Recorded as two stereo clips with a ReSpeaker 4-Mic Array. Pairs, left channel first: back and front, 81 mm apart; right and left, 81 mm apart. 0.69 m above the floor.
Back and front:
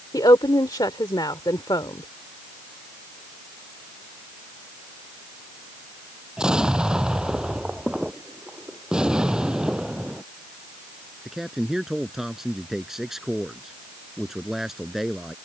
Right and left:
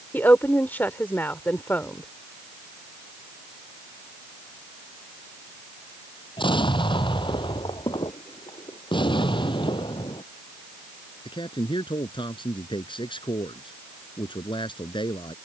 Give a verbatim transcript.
He opened and shut his mouth and foamed. The captain here told Thompson to take six cords, which would last till daylight.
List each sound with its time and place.
0.1 s a woman speaking: 155° right
6.4 s an explosion: 80° right
11.2 s a man speaking: 85° right